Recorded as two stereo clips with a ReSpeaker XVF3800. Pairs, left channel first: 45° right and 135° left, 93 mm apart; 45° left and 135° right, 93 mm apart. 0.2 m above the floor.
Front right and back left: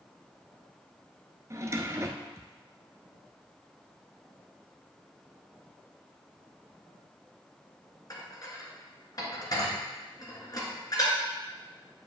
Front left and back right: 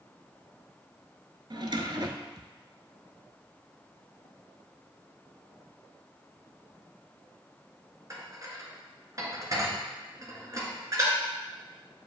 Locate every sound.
1.5 s a drawer: 170° right, 0.7 m
8.1 s dishes clattering: 90° right, 1.5 m